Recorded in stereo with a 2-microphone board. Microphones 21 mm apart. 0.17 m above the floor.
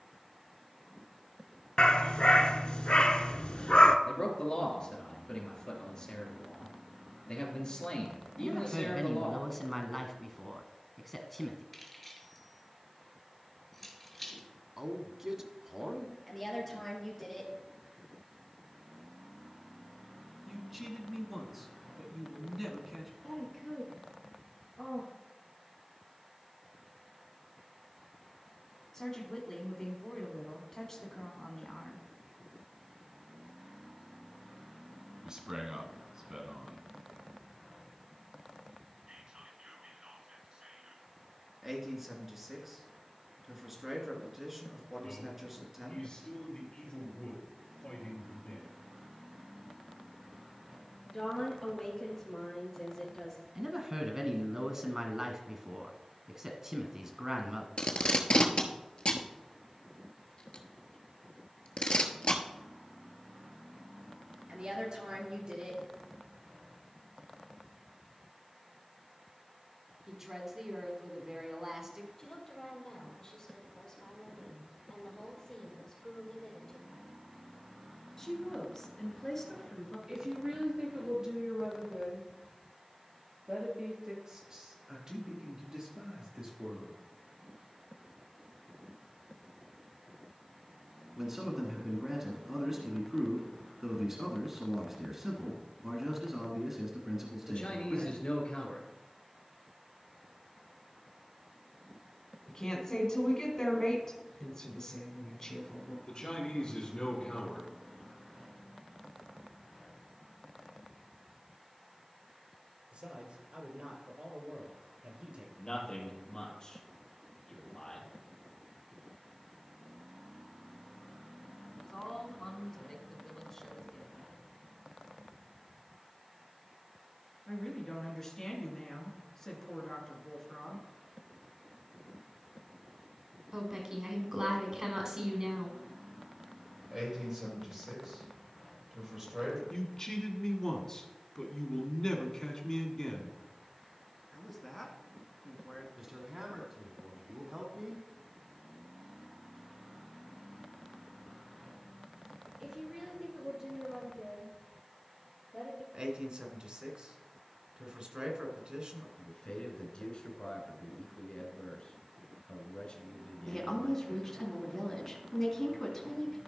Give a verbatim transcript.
They broke the law, said I, putting my foot on the ceremony wall. They have been slain, I've even never the heard of any law. Willis in my life before, except Timothy. Oh, get on. And the other time you did it. You cheated me once, but you will never catch me. Oh, good. Oh. Sergeant Whitley, moving forward a little, touched the colonel on the arm. He sprang up, sped on. eighteen seventy-six, to frustrate repetition of body snatchers attempt. We slew the evil wood, pointing to death. Dawn awakens minds as it does. I never heard of any Lois in my life before, except Timothy's grandmother. And the other time you did it. He treads the earth with a very elastic. She looked around now as she stood before Spiral Beam, and the whole scene was cruelly vivid to her. She rose and placed the proof. If you really think it will do your mother good, let it be fixed. I do begin to despise this world. When some of them have been granted, others can be proved, though these others, so long as they are simple, are just as obvious as the principles taken. The Chinese is no coward. Can't say till we get there, mate, answered the sailor in a cheerful voice. The Chinese is no coward. Besides, I would not for all the world have he taken nothing much, he replied. It's all fun to make the village show together. I really don't understand you, ma'am, said poor Doctor Bullfrog. Oh, Becky, I am glad I cannot see you now. eighteen seventy-six. To frustrate. You cheated me once, but you will never catch me again. How was that? Inquired Mister Hammerton. Will you help me? If you really think it will do your own good, let it be. eighteen seventy-six. To frustrate repetition. The fate of the Dukes required to be equally adverse. They always reached an old village when they came to a tiny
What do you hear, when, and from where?
1.8 s a dog barking: 60° left (ahead or behind), 0.7 m
4.1 s a man speaking: 45° left (ahead or behind), 3 m
8.4 s a woman speaking: 5° left (ahead or behind), 1.1 m
11.7 s keys jangling: 10° left (ahead or behind), 1.6 m
14.8 s a man speaking: 20° right (ahead or behind), 1.1 m
16.3 s a woman speaking: 5° left (ahead or behind), 3 m
20.5 s a man speaking: 5° right (ahead or behind), 1.5 m
23.2 s a woman speaking: 10° left (ahead or behind), 3.5 m
28.9 s a woman speaking: 20° left (ahead or behind), 1.2 m
35.2 s a man speaking: 35° right (ahead or behind), 1.4 m
39.1 s whispering: 45° right (ahead or behind), 1.6 m
41.6 s a man speaking: 5° right (ahead or behind), 2.5 m
45.0 s a man speaking: 60° left (ahead or behind), 3.5 m
51.1 s a woman speaking: 15° left (ahead or behind), 3.5 m
53.5 s a woman speaking: 20° right (ahead or behind), 1.4 m
57.8 s tape being pulled: 55° left (ahead or behind), 1.0 m
64.5 s a woman speaking: 45° right (ahead or behind), 3 m
70.1 s a woman speaking: 20° right (ahead or behind), 1.7 m
72.2 s a woman speaking: 30° left (ahead or behind), 4.5 m
78.2 s a woman speaking: 20° left (ahead or behind), 2.5 m
80.1 s a woman speaking: 30° right (ahead or behind), 3.5 m
84.9 s a man speaking: 30° right (ahead or behind), 3.5 m
91.2 s a man speaking: 15° right (ahead or behind), 1.3 m
97.5 s a man speaking: 60° left (ahead or behind), 2 m
102.5 s a woman speaking: 25° left (ahead or behind), 1.5 m
106.1 s a man speaking: 45° left (ahead or behind), 3.5 m
112.9 s a man speaking: 65° right (ahead or behind), 2.5 m
115.6 s a man speaking: 35° left (ahead or behind), 4 m
121.8 s a woman speaking: 25° left (ahead or behind), 1.4 m
127.5 s a woman speaking: 25° left (ahead or behind), 2.5 m
133.5 s a woman speaking: 25° right (ahead or behind), 1.5 m
136.9 s a man speaking: 20° right (ahead or behind), 5 m
139.7 s a man speaking: 30° left (ahead or behind), 1.5 m
144.3 s a man speaking: 10° left (ahead or behind), 1.8 m
146.0 s a man speaking: 20° right (ahead or behind), 1.1 m
152.6 s a woman speaking: 20° right (ahead or behind), 4 m
155.9 s a man speaking: 45° right (ahead or behind), 1.6 m
159.2 s a man speaking: 50° left (ahead or behind), 1.7 m
163.5 s a woman speaking: 25° left (ahead or behind), 2 m